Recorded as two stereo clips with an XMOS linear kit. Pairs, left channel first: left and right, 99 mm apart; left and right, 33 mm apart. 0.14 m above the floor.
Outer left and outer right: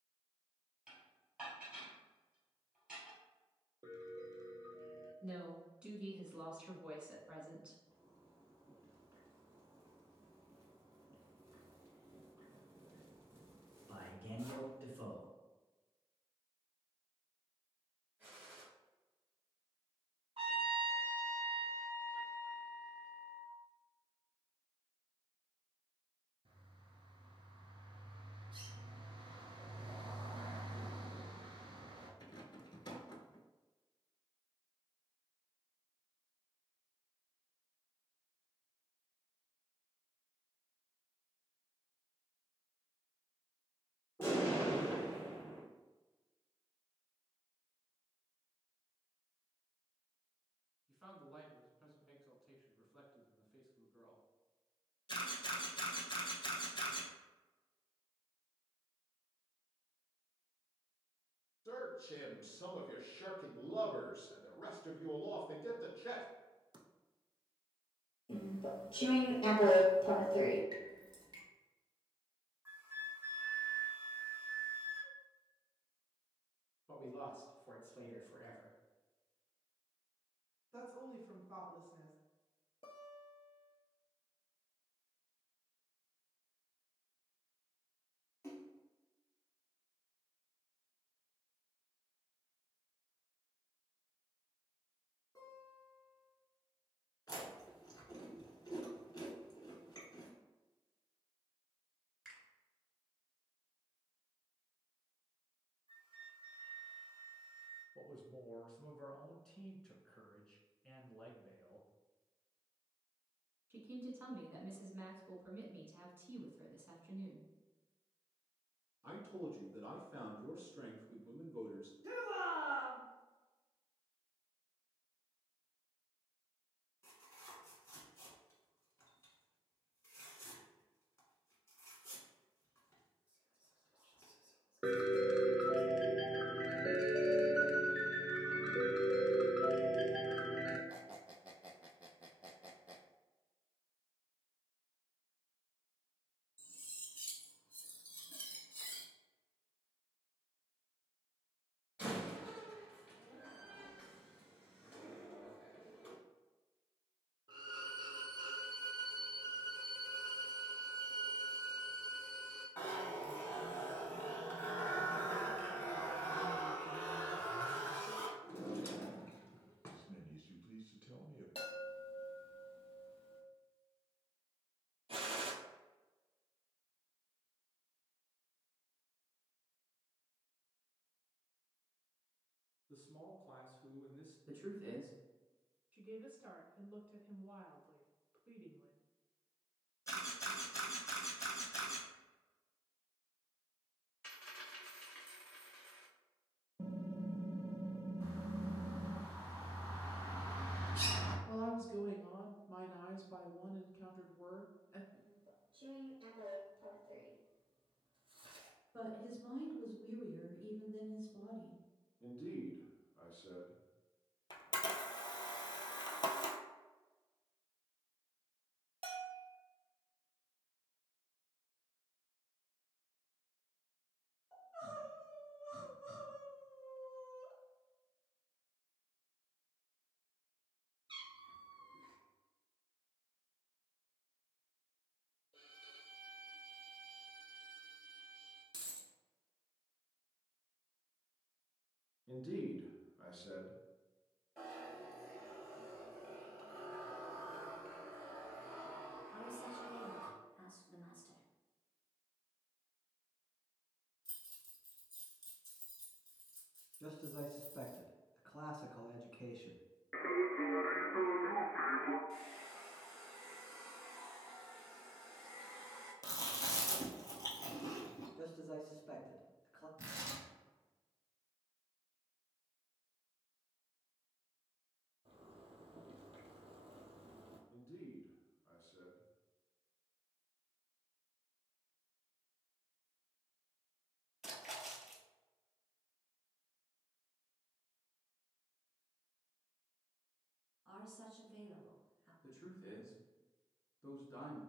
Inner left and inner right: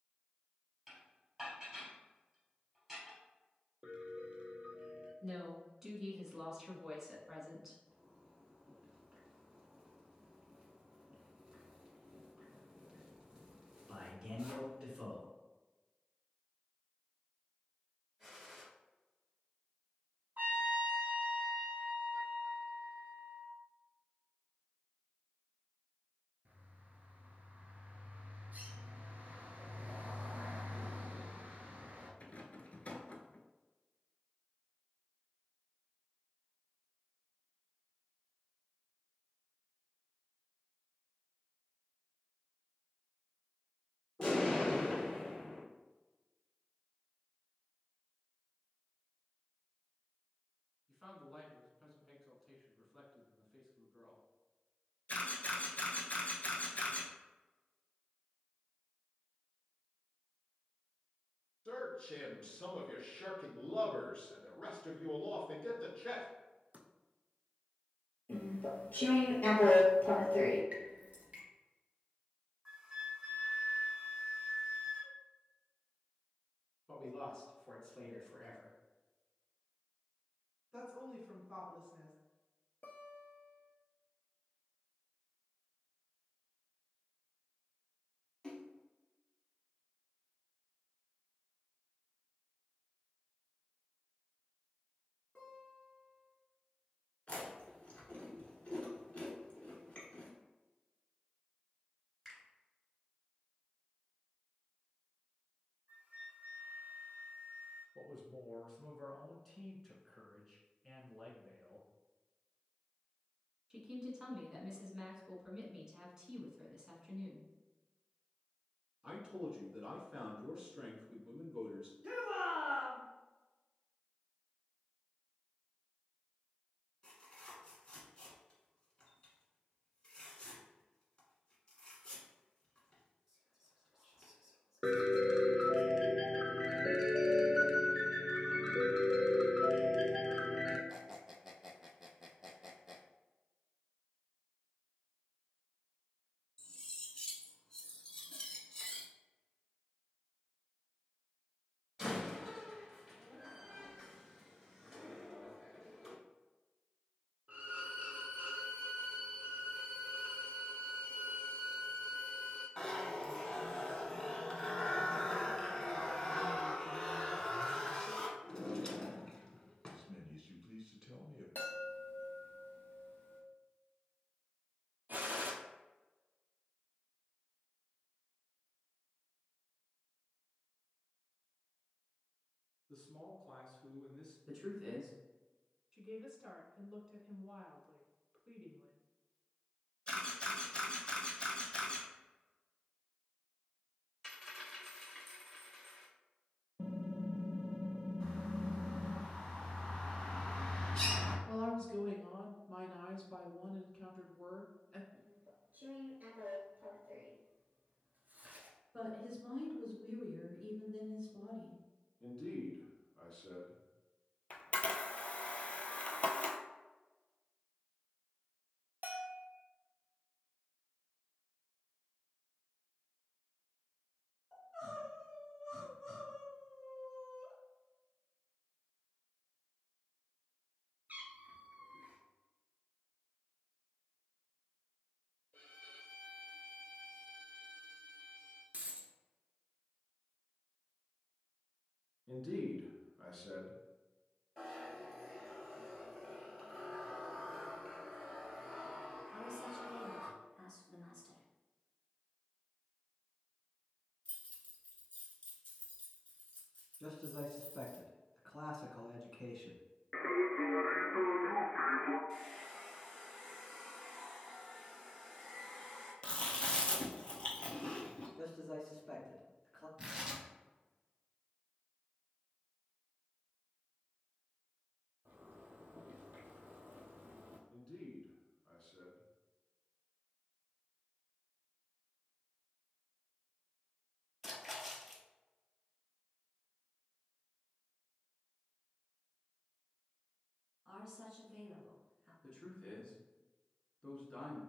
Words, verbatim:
No, Doogie has lost her voice at present. By Daniel Defoe. He found the light of his present exaltation reflected in the face of the girl. Search him, some of your shirking lubbers, and the rest of you aloft, and get the check. Viewing number part three. But we lost Fort Slater forever. That's only from thoughtlessness. What was more, some of our own team took courage and leg bail. She came to tell me that Missus Max will permit me to have tea with her this afternoon. I told you that I found your strength with women voters. Give up! To tell me about. The small class who, in this... The truth is... She gave a start and looked at him wildly, pleadingly. While I was going on, mine eyes by one encountered word, and... Viewing number part three. But his mind was wearier even than his body. Indeed, I said. Indeed, I said. How is such payment? Asked the master. Just as I suspected, a classical education. Just as I suspected, a classical... Indeed, I said. Are such available? The truth is, those diamonds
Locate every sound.
0.9 s dishes clattering: 5° right (ahead or behind), 2.0 m
3.8 s a piano: 40° right (ahead or behind), 0.8 m
5.2 s a woman speaking: 10° right (ahead or behind), 1.1 m
7.8 s a zipper: 25° right (ahead or behind), 1.3 m
13.9 s a man speaking: 20° right (ahead or behind), 2.0 m
18.2 s a gunshot: 15° right (ahead or behind), 1.8 m
20.4 s a trumpet: 70° right (ahead or behind), 0.8 m
26.4 s a bird: 60° right (ahead or behind), 0.9 m
32.2 s a rattle: 50° left (ahead or behind), 0.5 m
44.2 s an explosion: 20° left (ahead or behind), 1.8 m
50.9 s a man speaking: centre (ahead or behind), 1.2 m
55.1 s a camera shutter: 55° left (ahead or behind), 0.8 m
61.6 s a man speaking: 30° left (ahead or behind), 1.6 m
66.7 s typing on a keyboard: 50° right (ahead or behind), 0.6 m
68.3 s chewing: 60° left (ahead or behind), 0.9 m
70.7 s dripping: 45° right (ahead or behind), 1.5 m
72.7 s a flute: 25° right (ahead or behind), 0.7 m
76.9 s a man speaking: 20° left (ahead or behind), 1.6 m
80.7 s a woman speaking: 25° right (ahead or behind), 1.7 m
82.8 s a guitar: 60° left (ahead or behind), 0.8 m
88.4 s a splash: 25° left (ahead or behind), 1.2 m
95.3 s a guitar: 40° left (ahead or behind), 1.8 m
97.3 s chewing: 40° left (ahead or behind), 1.4 m
102.2 s a finger snap: centre (ahead or behind), 1.7 m
105.9 s a flute: 60° right (ahead or behind), 1.1 m
108.0 s a man speaking: 5° left (ahead or behind), 1.3 m
113.7 s a woman speaking: 20° right (ahead or behind), 1.0 m
119.0 s a man speaking: 25° right (ahead or behind), 1.3 m
122.0 s a shout: 35° right (ahead or behind), 1.7 m
127.0 s tearing paper: 25° left (ahead or behind), 1.3 m
133.3 s whispering: 15° right (ahead or behind), 1.2 m
134.8 s a piano: 5° right (ahead or behind), 0.7 m
140.9 s a squeak: 15° right (ahead or behind), 0.6 m
146.6 s cutlery clinking: 20° left (ahead or behind), 0.7 m
152.0 s a door slam: 10° right (ahead or behind), 2.0 m
157.5 s a violin: 50° right (ahead or behind), 0.9 m
162.8 s a zipper: 20° left (ahead or behind), 0.6 m
168.4 s a drawer: 25° left (ahead or behind), 0.7 m
169.9 s a man speaking: 15° right (ahead or behind), 1.1 m
171.6 s a chime: 80° left, 1.0 m
175.1 s a gunshot: 70° right (ahead or behind), 0.8 m
182.9 s a man speaking: 20° left (ahead or behind), 1.4 m
184.5 s a man speaking: 20° right (ahead or behind), 1.3 m
185.9 s a woman speaking: 15° right (ahead or behind), 1.0 m
190.1 s a camera shutter: 30° left (ahead or behind), 1.2 m
194.2 s a dropped coin: 10° left (ahead or behind), 1.3 m
196.8 s typing on a keyboard: 30° right (ahead or behind), 0.6 m
198.2 s a bird: 25° left (ahead or behind), 1.4 m
201.4 s a woman speaking: 25° left (ahead or behind), 1.3 m
205.1 s chewing: 60° right (ahead or behind), 0.8 m
208.9 s a woman speaking: 25° right (ahead or behind), 2.0 m
212.2 s a man speaking: 15° left (ahead or behind), 1.4 m
214.5 s a camera shutter: 50° left (ahead or behind), 0.6 m
219.0 s a bell: 70° right (ahead or behind), 0.7 m
224.5 s crying: 10° left (ahead or behind), 1.8 m
231.1 s a cat meowing: 60° right (ahead or behind), 1.0 m
235.5 s a violin: 60° left (ahead or behind), 1.6 m
238.7 s a dropped coin: 50° right (ahead or behind), 0.8 m
242.3 s a man speaking: 5° left (ahead or behind), 1.4 m
244.6 s a zipper: 5° right (ahead or behind), 1.5 m
249.3 s a woman speaking: 15° left (ahead or behind), 2.0 m
254.2 s keys jangling: 40° left (ahead or behind), 1.3 m
257.0 s a man speaking: 5° left (ahead or behind), 1.1 m
260.1 s singing: 10° left (ahead or behind), 0.7 m
262.3 s a hair dryer: 5° left (ahead or behind), 1.4 m
266.2 s chewing: 35° left (ahead or behind), 1.0 m
268.4 s a man speaking: 5° left (ahead or behind), 1.7 m
270.0 s tearing paper: 25° right (ahead or behind), 1.3 m
275.2 s a zipper: 80° right, 0.8 m
277.7 s a man speaking: 25° left (ahead or behind), 1.2 m
284.4 s a splash: 5° right (ahead or behind), 0.9 m
290.9 s a woman speaking: centre (ahead or behind), 1.6 m
292.4 s a man speaking: 30° left (ahead or behind), 1.5 m